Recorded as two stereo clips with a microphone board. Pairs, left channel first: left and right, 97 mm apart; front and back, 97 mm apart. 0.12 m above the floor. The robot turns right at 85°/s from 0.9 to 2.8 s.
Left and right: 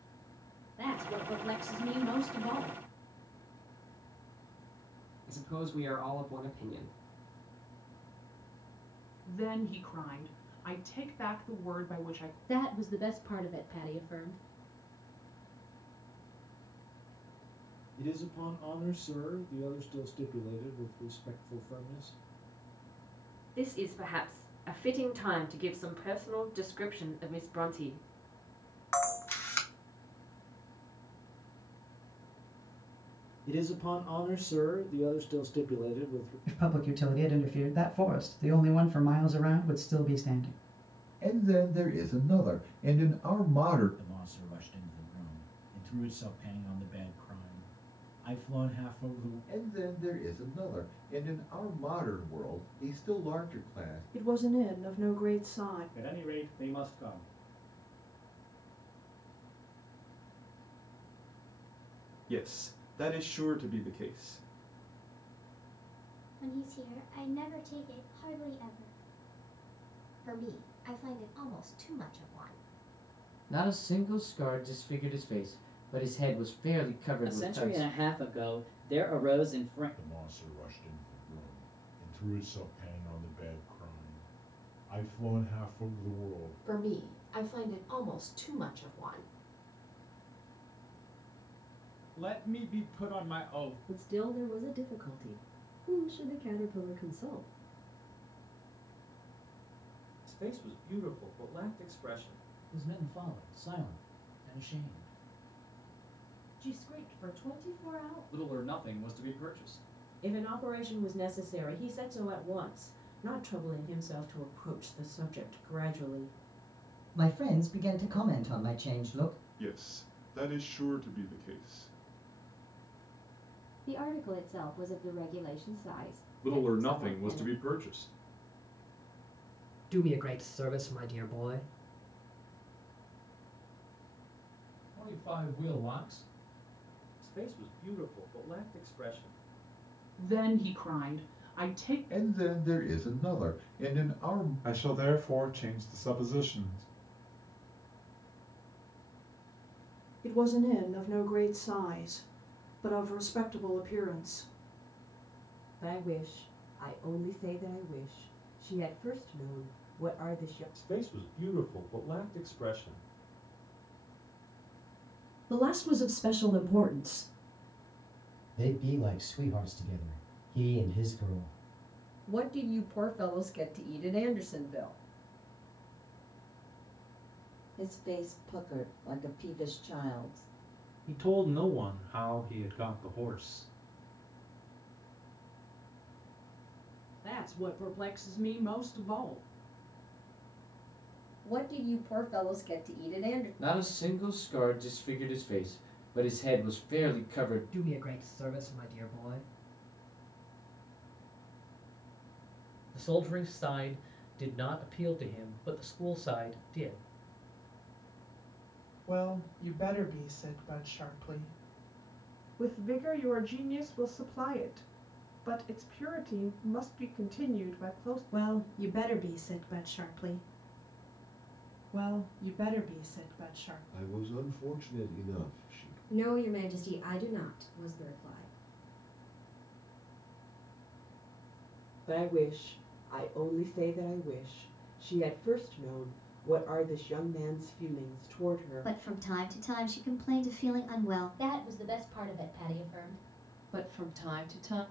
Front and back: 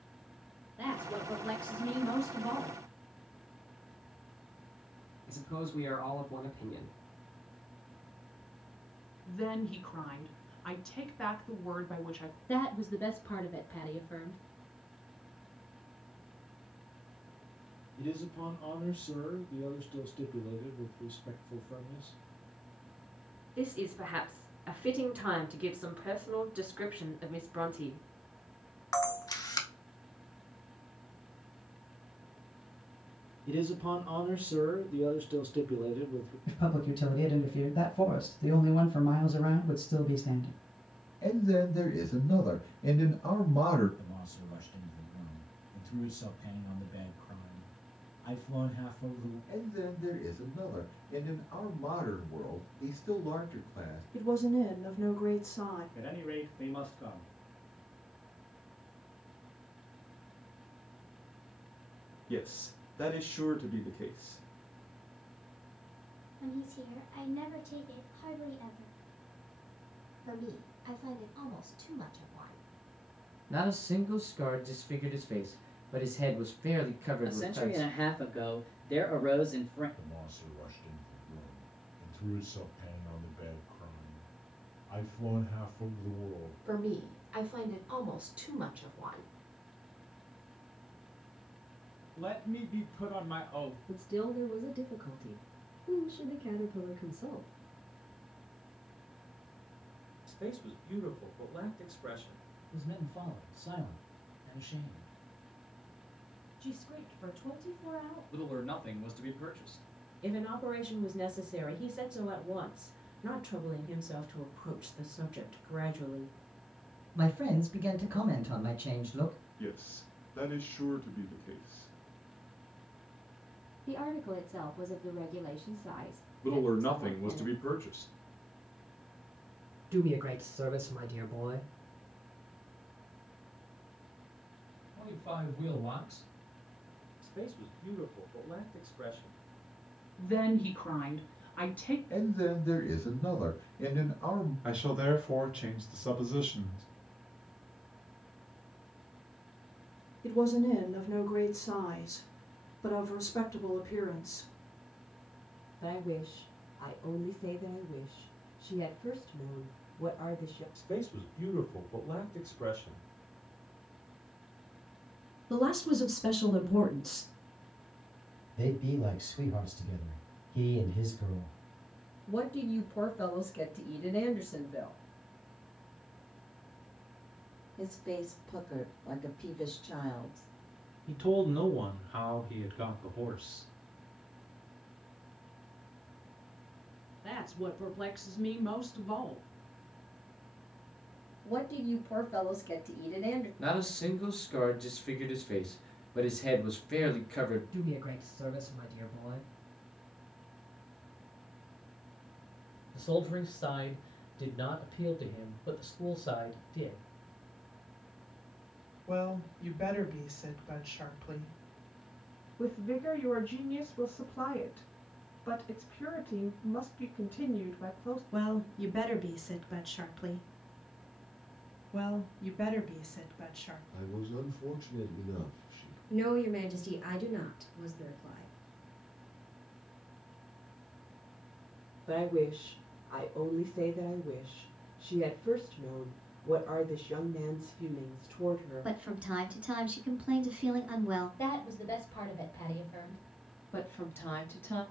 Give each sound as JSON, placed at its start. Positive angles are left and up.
{"t": 0.8, "sound": "a woman speaking", "azimuth_deg": -130, "distance_m": 1.6}
{"t": 5.3, "sound": "a man speaking", "azimuth_deg": -50, "distance_m": 2.5}
{"t": 9.3, "sound": "a woman speaking", "azimuth_deg": 75, "distance_m": 1.2}
{"t": 12.5, "sound": "a woman speaking", "azimuth_deg": 55, "distance_m": 1.3}
{"t": 18.0, "sound": "a man speaking", "azimuth_deg": 65, "distance_m": 1.9}
{"t": 23.6, "sound": "a woman speaking", "azimuth_deg": -130, "distance_m": 1.3}
{"t": 28.9, "sound": "a camera shutter", "azimuth_deg": 30, "distance_m": 0.6}
{"t": 33.5, "sound": "a man speaking", "azimuth_deg": 120, "distance_m": 1.2}
{"t": 36.5, "sound": "a man speaking", "azimuth_deg": -10, "distance_m": 1.6}
{"t": 41.2, "sound": "a man speaking", "azimuth_deg": -40, "distance_m": 1.8}
{"t": 44.0, "sound": "a man speaking", "azimuth_deg": -35, "distance_m": 2.0}
{"t": 49.5, "sound": "a man speaking", "azimuth_deg": 35, "distance_m": 1.5}
{"t": 54.1, "sound": "a woman speaking", "azimuth_deg": -35, "distance_m": 1.4}
{"t": 56.0, "sound": "a man speaking", "azimuth_deg": 65, "distance_m": 1.4}
{"t": 62.3, "sound": "a man speaking", "azimuth_deg": -40, "distance_m": 1.2}
{"t": 66.4, "sound": "a woman speaking", "azimuth_deg": 50, "distance_m": 1.9}
{"t": 70.2, "sound": "a woman speaking", "azimuth_deg": -160, "distance_m": 1.4}
{"t": 73.5, "sound": "a man speaking", "azimuth_deg": 115, "distance_m": 2.0}
{"t": 77.2, "sound": "a man speaking", "azimuth_deg": -70, "distance_m": 1.9}
{"t": 80.0, "sound": "a man speaking", "azimuth_deg": 40, "distance_m": 2.0}
{"t": 86.7, "sound": "a woman speaking", "azimuth_deg": 105, "distance_m": 1.6}
{"t": 92.2, "sound": "a man speaking", "azimuth_deg": 35, "distance_m": 1.3}
{"t": 93.9, "sound": "a woman speaking", "azimuth_deg": -125, "distance_m": 1.7}
{"t": 100.3, "sound": "a man speaking", "azimuth_deg": -100, "distance_m": 1.9}
{"t": 102.7, "sound": "a man speaking", "azimuth_deg": -55, "distance_m": 2.5}
{"t": 106.6, "sound": "a woman speaking", "azimuth_deg": 75, "distance_m": 1.2}
{"t": 108.3, "sound": "a man speaking", "azimuth_deg": 80, "distance_m": 1.7}
{"t": 110.2, "sound": "a woman speaking", "azimuth_deg": -105, "distance_m": 1.8}
{"t": 117.2, "sound": "a man speaking", "azimuth_deg": -115, "distance_m": 2.5}
{"t": 119.6, "sound": "a man speaking", "azimuth_deg": -10, "distance_m": 1.1}
{"t": 123.9, "sound": "a woman speaking", "azimuth_deg": 105, "distance_m": 2.5}
{"t": 126.4, "sound": "a man speaking", "azimuth_deg": 40, "distance_m": 1.3}
{"t": 129.9, "sound": "a man speaking", "azimuth_deg": 175, "distance_m": 1.2}
{"t": 134.9, "sound": "a man speaking", "azimuth_deg": 70, "distance_m": 3.0}
{"t": 137.2, "sound": "a man speaking", "azimuth_deg": 125, "distance_m": 1.4}
{"t": 140.2, "sound": "a woman speaking", "azimuth_deg": -70, "distance_m": 1.7}
{"t": 142.1, "sound": "a man speaking", "azimuth_deg": 30, "distance_m": 1.3}
{"t": 144.6, "sound": "a man speaking", "azimuth_deg": -110, "distance_m": 1.7}
{"t": 150.2, "sound": "a woman speaking", "azimuth_deg": 45, "distance_m": 1.6}
{"t": 155.8, "sound": "a woman speaking", "azimuth_deg": 40, "distance_m": 2.0}
{"t": 160.8, "sound": "a man speaking", "azimuth_deg": 60, "distance_m": 3.0}
{"t": 165.5, "sound": "a woman speaking", "azimuth_deg": -85, "distance_m": 1.2}
{"t": 168.6, "sound": "a man speaking", "azimuth_deg": 65, "distance_m": 3.0}
{"t": 172.3, "sound": "a woman speaking", "azimuth_deg": -15, "distance_m": 1.1}
{"t": 177.8, "sound": "a woman speaking", "azimuth_deg": 70, "distance_m": 2.0}
{"t": 181.1, "sound": "a man speaking", "azimuth_deg": -110, "distance_m": 1.3}
{"t": 187.2, "sound": "a woman speaking", "azimuth_deg": 90, "distance_m": 1.3}
{"t": 191.4, "sound": "a woman speaking", "azimuth_deg": 55, "distance_m": 1.6}
{"t": 193.6, "sound": "a man speaking", "azimuth_deg": 80, "distance_m": 1.5}
{"t": 197.7, "sound": "a man speaking", "azimuth_deg": 150, "distance_m": 1.4}
{"t": 202.9, "sound": "a man speaking", "azimuth_deg": 10, "distance_m": 1.5}
{"t": 209.1, "sound": "a woman speaking", "azimuth_deg": 95, "distance_m": 2.5}
{"t": 212.6, "sound": "a woman speaking", "azimuth_deg": 0, "distance_m": 1.1}
{"t": 218.3, "sound": "a woman speaking", "azimuth_deg": 90, "distance_m": 1.3}
{"t": 221.9, "sound": "a woman speaking", "azimuth_deg": -85, "distance_m": 1.5}
{"t": 223.9, "sound": "a man speaking", "azimuth_deg": 30, "distance_m": 1.8}
{"t": 226.1, "sound": "a woman speaking", "azimuth_deg": 95, "distance_m": 2.0}
{"t": 232.1, "sound": "a woman speaking", "azimuth_deg": 110, "distance_m": 1.9}
{"t": 238.8, "sound": "a woman speaking", "azimuth_deg": 115, "distance_m": 1.1}
{"t": 241.4, "sound": "a woman speaking", "azimuth_deg": -60, "distance_m": 2.0}
{"t": 243.7, "sound": "a woman speaking", "azimuth_deg": -60, "distance_m": 1.4}